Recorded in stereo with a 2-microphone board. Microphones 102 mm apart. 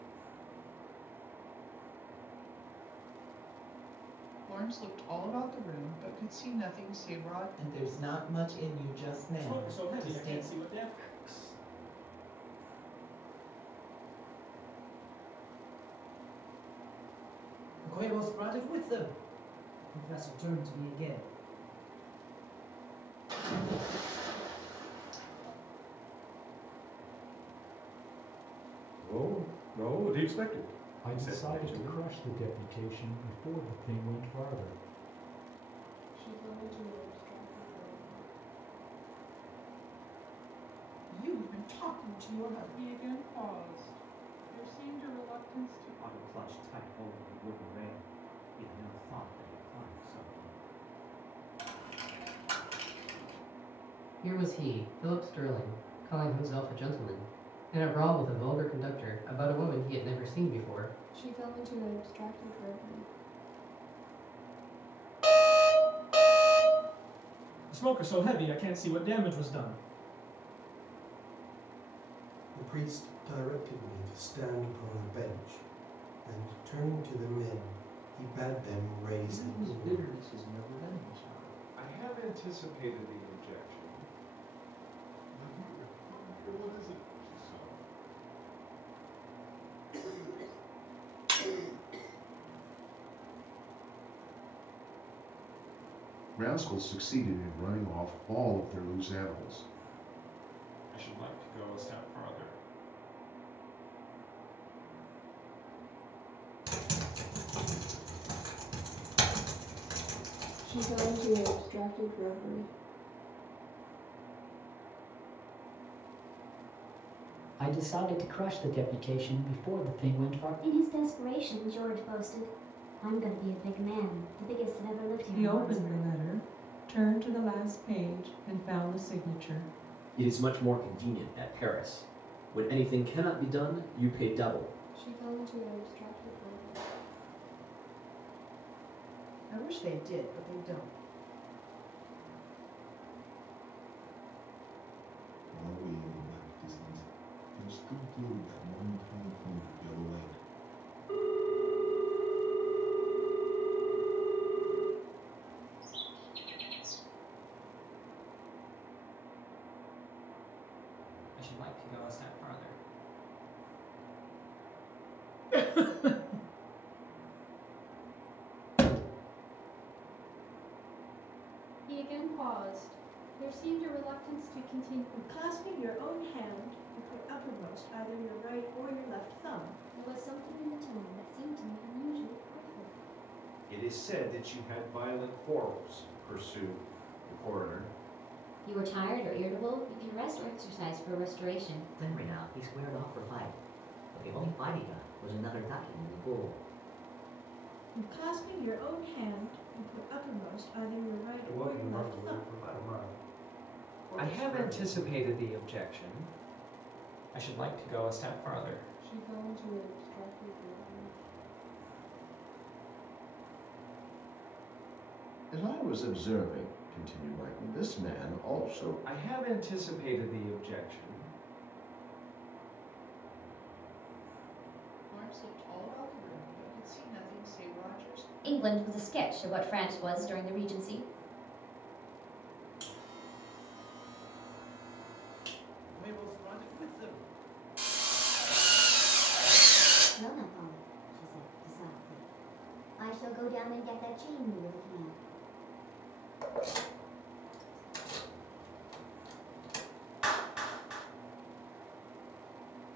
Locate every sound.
4.5 s a woman speaking: 5° left (ahead or behind), 1.0 m
7.6 s a woman speaking: 20° left (ahead or behind), 1.4 m
9.4 s a man speaking: 40° right (ahead or behind), 1.3 m
11.0 s whispering: 15° right (ahead or behind), 1.4 m
17.9 s a man speaking: 50° right (ahead or behind), 1.5 m
23.3 s a splash: 45° right (ahead or behind), 2 m
29.0 s a man speaking: 25° right (ahead or behind), 1.0 m
31.0 s a man speaking: 25° left (ahead or behind), 1.4 m
36.1 s a woman speaking: 15° left (ahead or behind), 1.9 m
41.1 s a woman speaking: 25° left (ahead or behind), 1.3 m
42.8 s a woman speaking: 15° left (ahead or behind), 1.0 m
46.0 s a man speaking: 25° right (ahead or behind), 1.0 m
51.6 s a dropped coin: 70° right (ahead or behind), 1.0 m
54.2 s a man speaking: 25° left (ahead or behind), 1.4 m
61.1 s a woman speaking: 5° left (ahead or behind), 1.0 m
65.2 s an alarm: 10° right (ahead or behind), 1.7 m
67.7 s a man speaking: 30° left (ahead or behind), 1.3 m
72.5 s a man speaking: 35° right (ahead or behind), 1.9 m
79.3 s a man speaking: 45° right (ahead or behind), 1.6 m
81.8 s a man speaking: 35° right (ahead or behind), 1.9 m
85.3 s a man speaking: 40° right (ahead or behind), 2 m
89.9 s a cough: 55° right (ahead or behind), 1.8 m
91.3 s breaking glass: 60° right (ahead or behind), 0.8 m
96.4 s a man speaking: 15° left (ahead or behind), 1.1 m
100.9 s a man speaking: 10° right (ahead or behind), 1.3 m
106.7 s typing on a keyboard: 50° right (ahead or behind), 1.2 m
110.6 s a woman speaking: 50° right (ahead or behind), 2 m
117.6 s a man speaking: centre (ahead or behind), 1.3 m
120.6 s a woman speaking: 10° right (ahead or behind), 1.4 m
125.3 s a woman speaking: 10° left (ahead or behind), 1.0 m
130.2 s a man speaking: 45° right (ahead or behind), 2 m
134.9 s a woman speaking: 10° left (ahead or behind), 1.5 m
136.8 s a gunshot: 30° right (ahead or behind), 0.9 m
139.5 s a woman speaking: 10° right (ahead or behind), 1.0 m
145.5 s a man speaking: 50° right (ahead or behind), 2 m
151.1 s a ringtone: 35° left (ahead or behind), 0.9 m
155.8 s a bird: 15° left (ahead or behind), 1.0 m
161.4 s a man speaking: 5° left (ahead or behind), 1.5 m
165.5 s a giggle: 20° left (ahead or behind), 0.6 m
168.8 s a thud: 20° left (ahead or behind), 0.5 m
171.9 s a woman speaking: 30° right (ahead or behind), 1.1 m
175.1 s a woman speaking: 30° left (ahead or behind), 1.6 m
180.0 s a woman speaking: 40° right (ahead or behind), 1.7 m
183.7 s a man speaking: 30° right (ahead or behind), 2 m
188.7 s a woman speaking: 45° right (ahead or behind), 1.6 m
192.0 s a man speaking: 25° right (ahead or behind), 1.8 m
197.9 s a woman speaking: 55° right (ahead or behind), 2 m
201.3 s a man speaking: 15° left (ahead or behind), 1.4 m
204.2 s a man speaking: centre (ahead or behind), 1.4 m
207.3 s a man speaking: 30° left (ahead or behind), 1.1 m
209.0 s a woman speaking: 40° right (ahead or behind), 1.6 m
215.5 s a man speaking: 10° left (ahead or behind), 1.0 m
219.1 s a man speaking: 20° right (ahead or behind), 1.7 m
225.1 s a woman speaking: 15° left (ahead or behind), 1.6 m
228.4 s a woman speaking: 10° left (ahead or behind), 1.0 m
232.8 s a buzzer: 40° right (ahead or behind), 0.9 m
235.9 s a man speaking: 15° right (ahead or behind), 1.1 m
237.8 s a drill: 20° right (ahead or behind), 1.8 m
240.2 s a woman speaking: 30° left (ahead or behind), 1.3 m
246.4 s keys jangling: 40° left (ahead or behind), 0.9 m
250.2 s a clap: 10° right (ahead or behind), 1.2 m